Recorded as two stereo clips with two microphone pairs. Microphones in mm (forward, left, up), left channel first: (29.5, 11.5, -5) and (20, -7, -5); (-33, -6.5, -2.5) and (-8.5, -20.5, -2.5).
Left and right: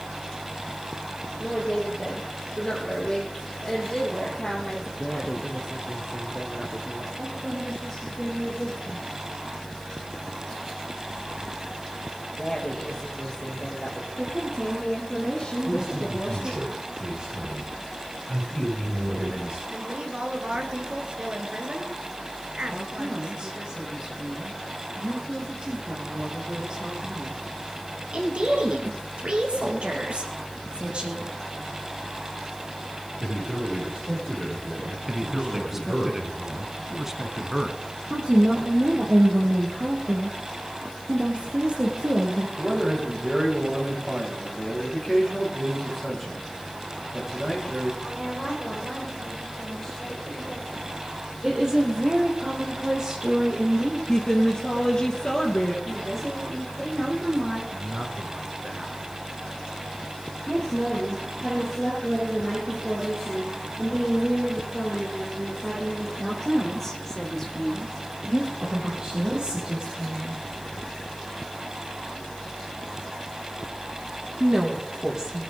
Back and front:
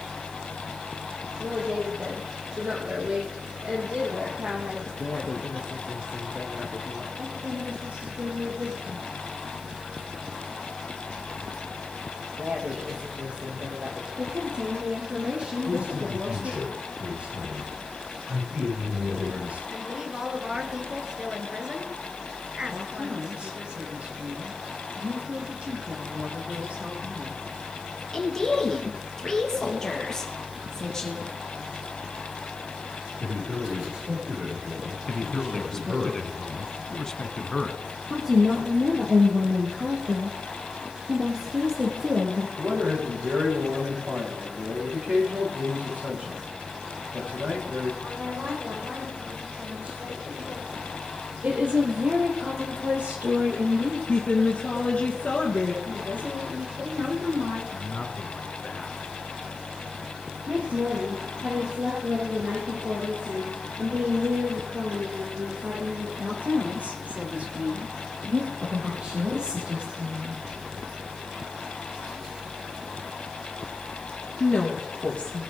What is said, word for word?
The only thing is that do not wear wigs and do wear cowhide. Yeah, they do something similar to that. It contains the information which is the most true. I leave all of our people still in prison? Ask us. You killed the teacup while the waves held high. Indeed, three soldiers, said she. And he thoroughly respected it. And he thoroughly respected it. He respected her. I do not remember anyone named Harper. And I scarcely feel that the weather has been very warm and fine. There are occasional gleams of sunshine. But tonight there is... It is a very commonplace story indeed. Heathen mythology celebrated. Doesn't it come from like nothing like that. Miss Lily, having slept later the night before listening, and being weary of going and fighting with Caltrans, said Miss Green. Yes, perhaps she is suggesting. No, of course not.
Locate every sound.
1.4 s a woman speaking: straight ahead, 4.5 m
5.0 s a woman speaking: 105° left, 1.4 m
7.2 s a woman speaking: 20° right, 4 m
12.4 s a woman speaking: 5° right, 5 m
14.2 s a woman speaking: 5° right, 3 m
15.6 s a man speaking: 70° right, 8.5 m
19.7 s a woman speaking: 90° right, 2 m
22.7 s a woman speaking: 70° right, 4.5 m
28.1 s a woman speaking: 140° right, 4 m
33.2 s a man speaking: 60° right, 5.5 m
35.1 s a man speaking: 170° right, 1.1 m
38.1 s a woman speaking: 95° right, 3.5 m
42.6 s a man speaking: 30° right, 9 m
48.0 s a woman speaking: 15° right, 7 m
51.4 s a woman speaking: 60° right, 4 m
54.1 s a woman speaking: 115° left, 3 m
55.9 s a woman speaking: 25° right, 8 m
57.7 s a man speaking: 165° left, 2.5 m
60.5 s a woman speaking: 25° right, 8.5 m
66.2 s a woman speaking: 15° right, 4.5 m
68.6 s a woman speaking: 60° right, 6 m
74.4 s a woman speaking: 165° right, 3.5 m